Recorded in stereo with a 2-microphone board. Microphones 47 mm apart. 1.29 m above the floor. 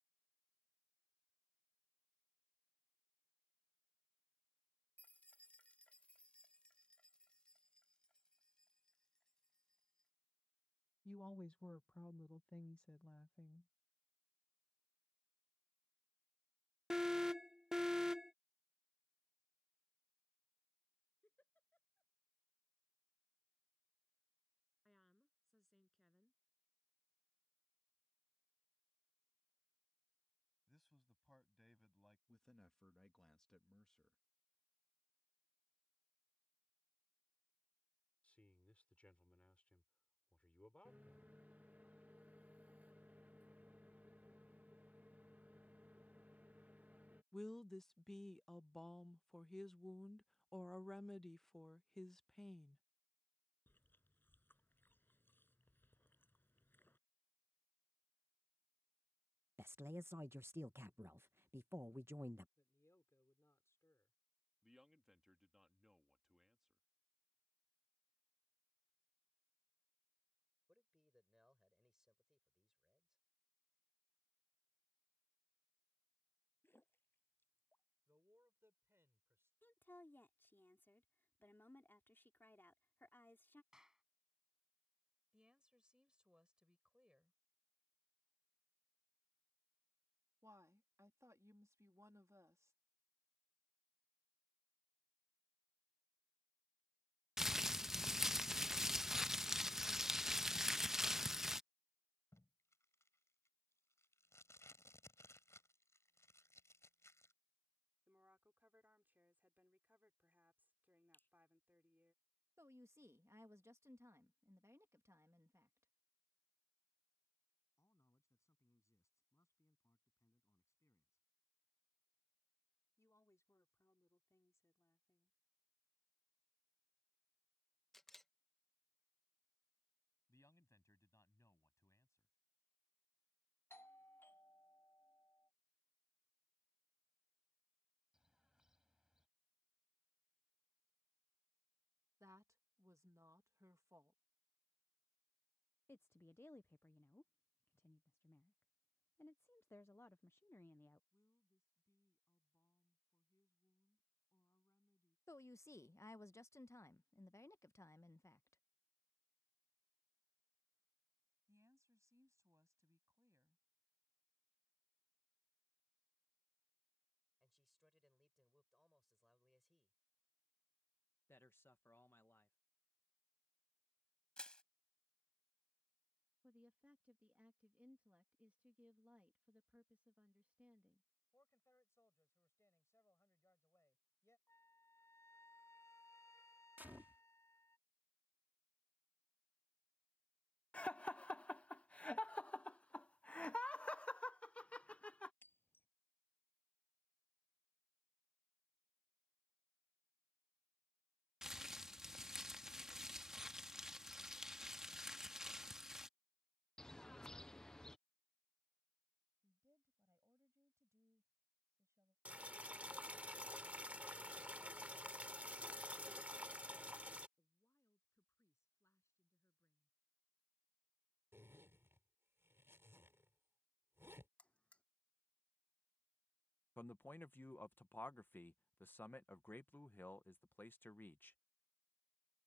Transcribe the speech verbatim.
"You always were a proud little thing," he said, laughing. "I am," says Saint Kevin. This was the part David liked. With an effort, I glanced at Mercer. Seeing this, the gentleman asked him, "What are you about, then?" "Will this be a balm for his wound or a remedy for his pain?" "Best lay aside your steel cap, Ralph, before we join them." But Nyoka would not stir. The young inventor did not know what to answer. Would it be that Nell had any sympathy for these Reds? The War of the Pen proceeded. "Can't tell yet," she answered, but a moment after she cried out, her eyes shone. The answer seems to us to be clear. "Why, I thought you must be one of us." The Morocco-covered armchairs had been recovered, perhaps, during that five and thirty years. "So you see, I was just in time, in the very nick of time, in fact." All knowledge that something exists must be in part dependent on experience. "You always were a proud little thing," he said, laughing. The young inventor did not know what to answer. "That was not her fault." "It's to be a daily paper, you know," continued Mister Merrick. "And it seems there's a lot of machinery in the out." "Will this be a balm for his wound or a remedy?" "So you see, I was just in time, in the very nick of time, in fact." The answer seems to us to be clear. And she strutted and leaped and whooped almost as loudly as he. "Better suffer all my life." "For the effect of the active intellect is to give light for the purpose of understanding." Four Confederate soldiers who were standing several hundred yards away, yet... "You did what I ordered you to do. The shuttle..." A wild caprice flashed into her brain. From the point of view of topography, the summit of Great Blue Hill is the place to reach.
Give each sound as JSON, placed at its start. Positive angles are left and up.
{"t": 5.0, "sound": "keys jangling", "side_deg": 35}
{"t": 11.1, "sound": "a woman speaking", "side_deg": 25}
{"t": 16.9, "sound": "an alarm", "side_deg": -15}
{"t": 21.2, "sound": "a giggle", "side_deg": 35}
{"t": 24.9, "sound": "a woman speaking", "side_deg": 5}
{"t": 30.7, "sound": "a man speaking", "side_deg": 5}
{"t": 32.3, "sound": "a man speaking", "side_deg": 10}
{"t": 38.2, "sound": "a man speaking", "side_deg": 25}
{"t": 40.9, "sound": "a microwave", "side_deg": -35}
{"t": 47.3, "sound": "a woman speaking", "side_deg": 5}
{"t": 53.7, "sound": "chewing", "side_deg": 45}
{"t": 59.6, "sound": "a man speaking", "side_deg": -55}
{"t": 62.6, "sound": "a man speaking", "side_deg": 65}
{"t": 64.6, "sound": "a man speaking", "side_deg": -5}
{"t": 70.7, "sound": "a man speaking", "side_deg": -10}
{"t": 76.6, "sound": "a splash", "side_deg": 50}
{"t": 78.1, "sound": "a man speaking", "side_deg": -55}
{"t": 79.6, "sound": "a woman speaking", "side_deg": 45}
{"t": 83.7, "sound": "a clap", "side_deg": -10}
{"t": 85.3, "sound": "a woman speaking", "side_deg": -15}
{"t": 90.4, "sound": "a woman speaking", "side_deg": -80}
{"t": 97.4, "sound": "crumpling", "side_deg": -10}
{"t": 102.3, "sound": "tape being pulled", "side_deg": 70}
{"t": 108.1, "sound": "a woman speaking", "side_deg": -35}
{"t": 111.1, "sound": "dripping", "side_deg": 40}
{"t": 112.6, "sound": "a woman speaking", "side_deg": -70}
{"t": 117.8, "sound": "a man speaking", "side_deg": 75}
{"t": 123.0, "sound": "a woman speaking", "side_deg": 90}
{"t": 127.9, "sound": "a camera shutter", "side_deg": 10}
{"t": 130.3, "sound": "a man speaking", "side_deg": 75}
{"t": 133.7, "sound": "a doorbell", "side_deg": 45}
{"t": 138.1, "sound": "a bird", "side_deg": -10}
{"t": 142.2, "sound": "a woman speaking", "side_deg": -85}
{"t": 145.9, "sound": "a woman speaking", "side_deg": 55}
{"t": 151.1, "sound": "a woman speaking", "side_deg": 80}
{"t": 155.3, "sound": "a woman speaking", "side_deg": 75}
{"t": 161.5, "sound": "a woman speaking", "side_deg": -80}
{"t": 167.4, "sound": "a man speaking", "side_deg": 0}
{"t": 171.3, "sound": "a man speaking", "side_deg": 50}
{"t": 174.4, "sound": "crushing", "side_deg": 20}
{"t": 176.4, "sound": "a woman speaking", "side_deg": -30}
{"t": 181.3, "sound": "a man speaking", "side_deg": 65}
{"t": 184.5, "sound": "a flute", "side_deg": 75}
{"t": 186.8, "sound": "a gunshot", "side_deg": -40}
{"t": 190.7, "sound": "laughter", "side_deg": 25}
{"t": 195.4, "sound": "breaking glass", "side_deg": 45}
{"t": 201.4, "sound": "crumpling", "side_deg": -10}
{"t": 206.8, "sound": "a bird", "side_deg": 10}
{"t": 209.4, "sound": "a woman speaking", "side_deg": -70}
{"t": 212.2, "sound": "boiling", "side_deg": -30}
{"t": 217.4, "sound": "a woman speaking", "side_deg": 70}
{"t": 221.3, "sound": "a zipper", "side_deg": -55}
{"t": 224.4, "sound": "a buzzer", "side_deg": 25}
{"t": 226.8, "sound": "a man speaking", "side_deg": 45}